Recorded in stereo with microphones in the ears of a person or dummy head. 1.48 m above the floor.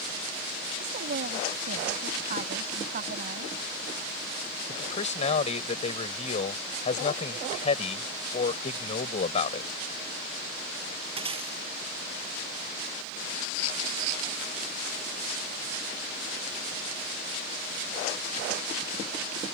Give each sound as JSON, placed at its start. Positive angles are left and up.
{"t": 0.8, "sound": "a woman speaking", "side_deg": -45}
{"t": 4.7, "sound": "a man speaking", "side_deg": 35}
{"t": 11.2, "sound": "breaking glass", "side_deg": -30}